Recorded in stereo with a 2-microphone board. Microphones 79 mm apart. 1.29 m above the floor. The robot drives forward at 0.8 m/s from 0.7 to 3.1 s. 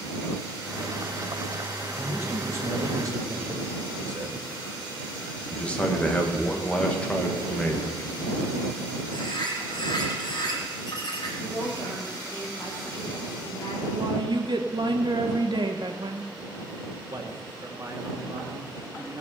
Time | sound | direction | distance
1.9 | a man speaking | 25° right (ahead or behind) | 2.5 m
5.5 | a man speaking | 15° left (ahead or behind) | 1.7 m
9.1 | a bird | 55° left (ahead or behind) | 4.5 m
11.4 | a woman speaking | 35° left (ahead or behind) | 3.5 m
13.9 | a woman speaking | 65° right (ahead or behind) | 1.4 m
17.1 | a man speaking | 35° right (ahead or behind) | 2.5 m